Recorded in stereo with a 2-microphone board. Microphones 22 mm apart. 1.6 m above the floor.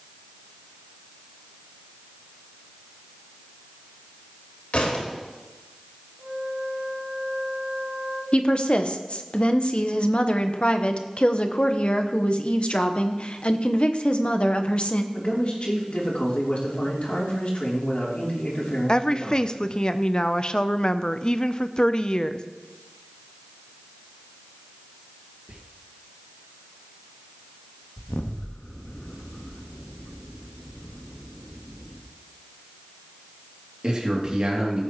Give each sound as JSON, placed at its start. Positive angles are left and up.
{"t": 4.7, "sound": "a thud", "side_deg": 75, "distance_m": 4.0}
{"t": 6.2, "sound": "a flute", "side_deg": -75, "distance_m": 3.0}
{"t": 8.3, "sound": "a woman speaking", "side_deg": 55, "distance_m": 1.0}
{"t": 15.1, "sound": "a man speaking", "side_deg": 60, "distance_m": 3.0}
{"t": 18.9, "sound": "a woman speaking", "side_deg": 35, "distance_m": 0.5}
{"t": 25.5, "sound": "whispering", "side_deg": -70, "distance_m": 1.6}
{"t": 28.0, "sound": "an explosion", "side_deg": 40, "distance_m": 1.1}
{"t": 33.8, "sound": "a man speaking", "side_deg": -40, "distance_m": 2.5}